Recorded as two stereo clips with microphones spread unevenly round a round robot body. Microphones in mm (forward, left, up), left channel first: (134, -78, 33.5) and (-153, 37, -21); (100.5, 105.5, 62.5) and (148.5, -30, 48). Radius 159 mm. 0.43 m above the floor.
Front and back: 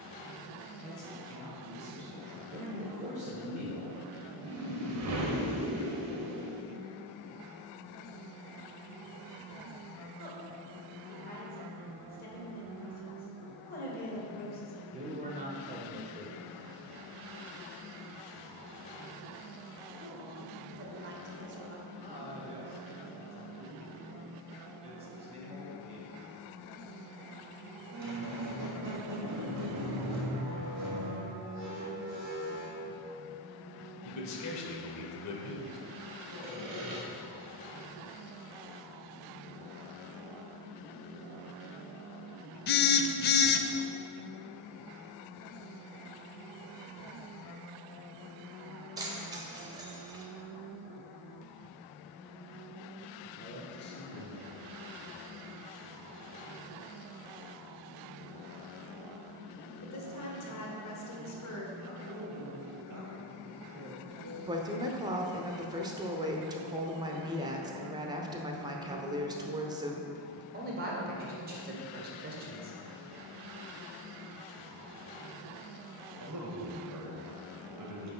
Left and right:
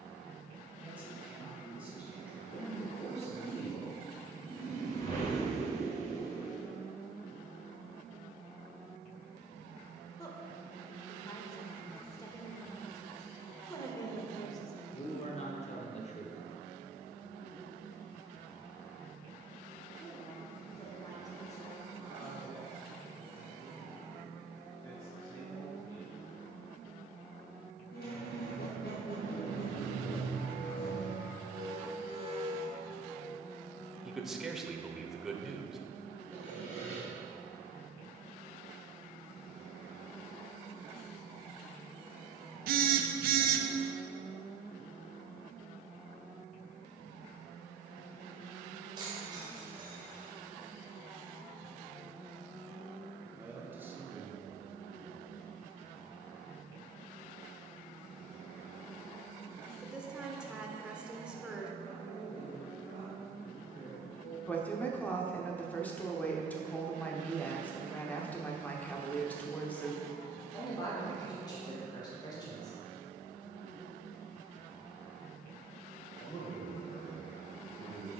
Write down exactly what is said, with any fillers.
That's the calculus system. But of course, a meeting will happen. Look, Freddy. I found something stepping up from last week's whatever ghosts. You are not touching it with me. Cool. The black tape's real? Ah, yes. It's beautiful. It's the same old theme. He could scarcely believe the good news. I like to see the world that way. But this time Tad pressed in his spurs. Oh, come, I threw my cloth in at the first doorway and took hold of my meat axe and ran after my fine cavaliers towards the. Only Bible makers are interested in crushing Christians. Hello, little bird. I've been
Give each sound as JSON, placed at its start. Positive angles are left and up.
{"t": 0.8, "sound": "a man speaking", "azimuth_deg": 15, "distance_m": 3.0}
{"t": 2.5, "sound": "a man speaking", "azimuth_deg": 125, "distance_m": 1.4}
{"t": 4.4, "sound": "a whoosh", "azimuth_deg": 180, "distance_m": 1.3}
{"t": 10.2, "sound": "a woman speaking", "azimuth_deg": 45, "distance_m": 1.9}
{"t": 14.9, "sound": "a man speaking", "azimuth_deg": 115, "distance_m": 1.2}
{"t": 20.0, "sound": "a woman speaking", "azimuth_deg": 175, "distance_m": 1.3}
{"t": 22.0, "sound": "a man speaking", "azimuth_deg": -140, "distance_m": 2.0}
{"t": 27.9, "sound": "a squeak", "azimuth_deg": 115, "distance_m": 2.0}
{"t": 34.0, "sound": "a man speaking", "azimuth_deg": 15, "distance_m": 1.4}
{"t": 36.3, "sound": "sawing", "azimuth_deg": 165, "distance_m": 1.9}
{"t": 42.7, "sound": "a phone buzzing", "azimuth_deg": -85, "distance_m": 0.5}
{"t": 49.0, "sound": "keys jangling", "azimuth_deg": -130, "distance_m": 1.1}
{"t": 53.4, "sound": "a man speaking", "azimuth_deg": -35, "distance_m": 1.2}
{"t": 59.8, "sound": "a woman speaking", "azimuth_deg": 5, "distance_m": 1.6}
{"t": 61.8, "sound": "a woman speaking", "azimuth_deg": 180, "distance_m": 2.5}
{"t": 64.5, "sound": "a woman speaking", "azimuth_deg": -170, "distance_m": 0.8}
{"t": 70.5, "sound": "a man speaking", "azimuth_deg": 165, "distance_m": 1.7}
{"t": 76.2, "sound": "a man speaking", "azimuth_deg": 170, "distance_m": 1.7}